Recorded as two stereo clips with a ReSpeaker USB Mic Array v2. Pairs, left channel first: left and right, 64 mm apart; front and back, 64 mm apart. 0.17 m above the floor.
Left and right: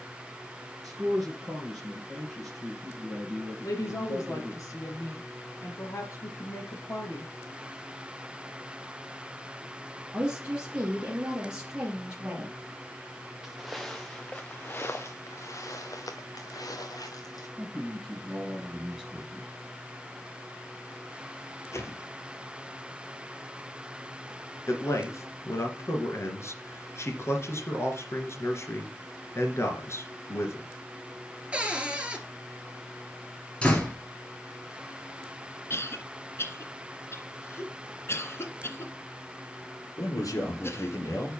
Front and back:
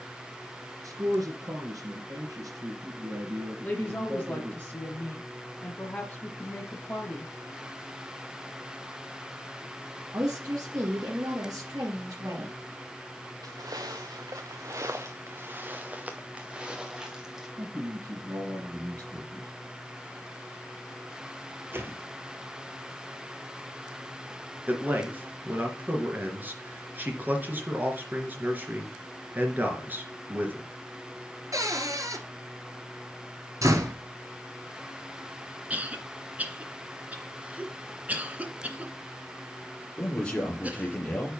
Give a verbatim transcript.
Scores of congressmen anxious to repeat the idea of... Ladies always like to see a meet, and perhaps we could make a party. Oysters food in rather a strange way. How can you keep all over the newspaper? At length, when October ends, she clutches her offspring's nursery and dies with it. When was your uncle taken ill?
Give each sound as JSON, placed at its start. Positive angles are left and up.
{"t": 0.8, "sound": "a man speaking", "azimuth_deg": -175, "distance_m": 4.0}
{"t": 3.6, "sound": "a woman speaking", "azimuth_deg": 65, "distance_m": 4.0}
{"t": 10.1, "sound": "a woman speaking", "azimuth_deg": -165, "distance_m": 3.5}
{"t": 13.4, "sound": "footsteps", "azimuth_deg": -175, "distance_m": 1.3}
{"t": 17.6, "sound": "a man speaking", "azimuth_deg": -175, "distance_m": 4.5}
{"t": 21.7, "sound": "a whoosh", "azimuth_deg": 130, "distance_m": 1.5}
{"t": 24.7, "sound": "a man speaking", "azimuth_deg": 125, "distance_m": 2.5}
{"t": 31.5, "sound": "a cupboard door", "azimuth_deg": -160, "distance_m": 1.6}
{"t": 33.6, "sound": "a door slam", "azimuth_deg": 160, "distance_m": 2.5}
{"t": 35.7, "sound": "a cough", "azimuth_deg": 125, "distance_m": 1.8}
{"t": 40.0, "sound": "a man speaking", "azimuth_deg": 75, "distance_m": 4.0}